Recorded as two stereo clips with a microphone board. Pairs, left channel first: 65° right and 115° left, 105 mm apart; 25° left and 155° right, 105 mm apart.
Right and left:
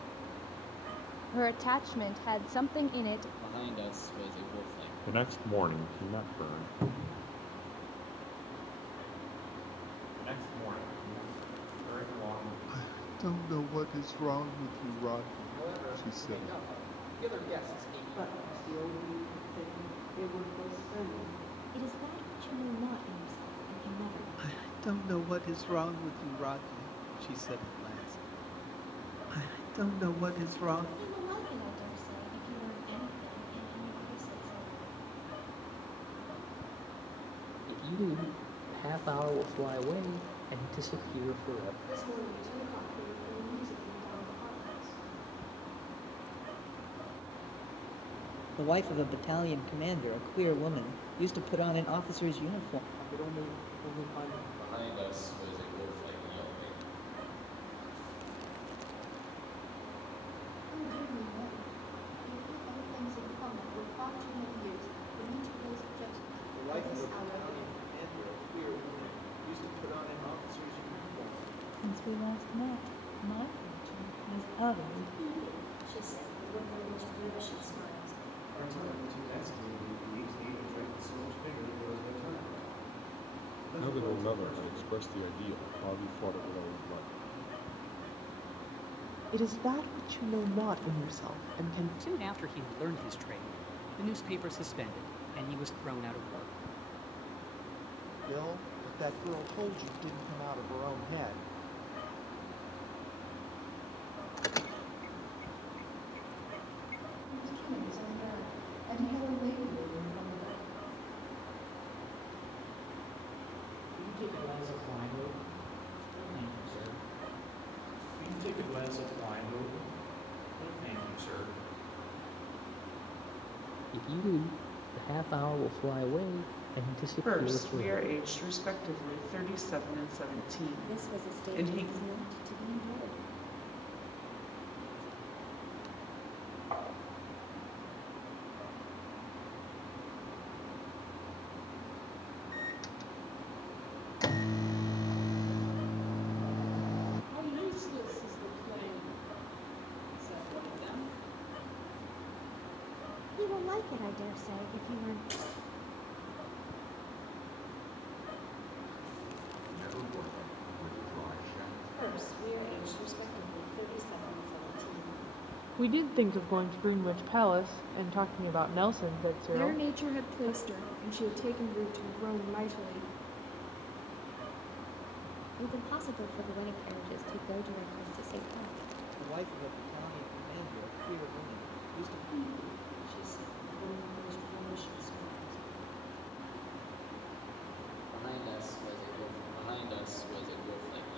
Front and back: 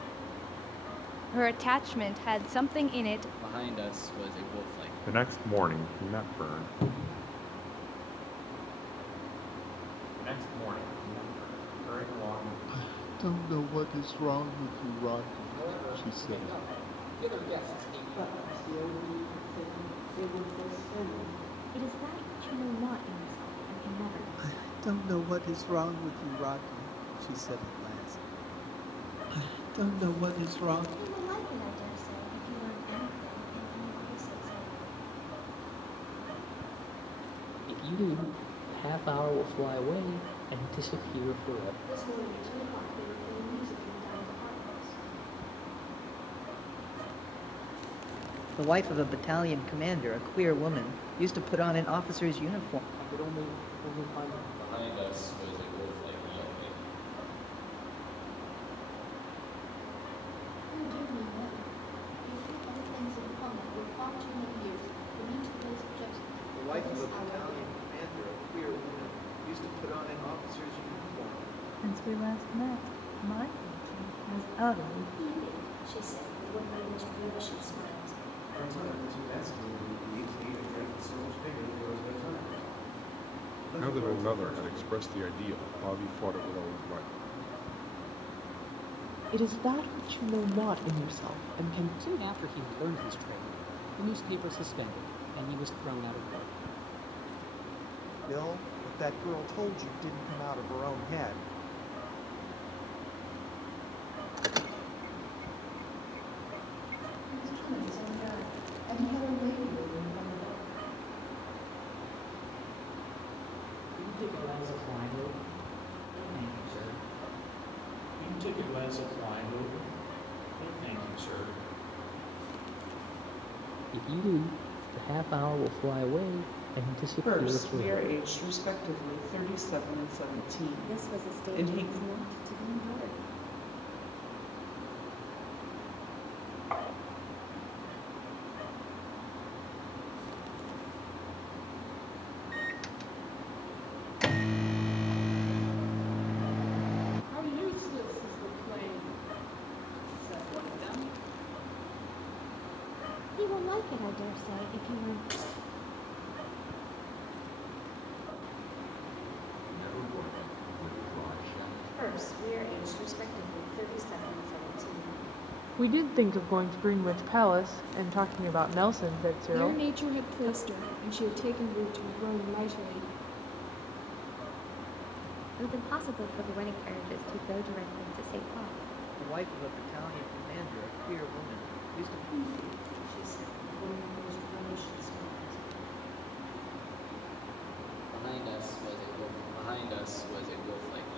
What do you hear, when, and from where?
1.3 s a woman speaking: 65° right, 0.6 m
3.4 s a man speaking: 80° right, 1.4 m
5.1 s a man speaking: 45° right, 1.1 m
6.8 s a cupboard door: 45° left, 0.9 m
10.2 s a man speaking: 110° left, 8 m
12.7 s a man speaking: 15° right, 0.6 m
15.5 s a man speaking: 160° left, 7 m
18.1 s a woman speaking: 30° left, 5 m
21.7 s a woman speaking: 130° left, 3 m
24.4 s a man speaking: 145° right, 0.6 m
29.3 s a man speaking: straight behind, 1.3 m
31.0 s a woman speaking: 75° left, 3.5 m
37.7 s a man speaking: 60° left, 1.7 m
41.9 s a woman speaking: 60° left, 4.5 m
48.6 s a man speaking: 60° right, 1.0 m
52.9 s a man speaking: 20° right, 3 m
54.6 s a man speaking: 60° left, 9.5 m
60.7 s a woman speaking: 50° left, 5 m
66.5 s a man speaking: 105° left, 5.5 m
71.8 s a woman speaking: 45° right, 2 m
75.2 s a woman speaking: 10° left, 6 m
78.5 s a man speaking: 85° left, 9.5 m
83.8 s a man speaking: 75° right, 1.0 m
89.3 s a woman speaking: 165° left, 1.2 m
92.0 s a man speaking: 160° right, 0.8 m
98.3 s a man speaking: 75° left, 1.2 m
104.4 s an alarm: 115° right, 1.1 m
107.3 s a woman speaking: 70° left, 8.5 m
114.0 s a man speaking: 130° left, 4.5 m
118.2 s a man speaking: 50° left, 6.5 m
123.9 s a man speaking: 115° right, 0.6 m
127.2 s a woman speaking: 15° left, 3.5 m
130.9 s a woman speaking: 135° left, 3 m
136.7 s tapping: 115° left, 2.5 m
142.5 s a microwave: 60° right, 0.6 m
147.3 s a woman speaking: 95° left, 4.5 m
153.4 s a woman speaking: 55° left, 1.4 m
155.3 s a dropped coin: 100° left, 10 m
159.7 s a man speaking: 55° left, 6.5 m
162.0 s a woman speaking: 30° right, 5 m
165.8 s a woman speaking: 150° left, 0.8 m
169.5 s a woman speaking: straight behind, 2.5 m
175.6 s a woman speaking: 55° right, 2 m
179.2 s a man speaking: 100° left, 1.8 m
182.3 s a woman speaking: 45° right, 4.5 m
188.1 s a man speaking: 10° right, 5.5 m
189.5 s a man speaking: 35° right, 4.5 m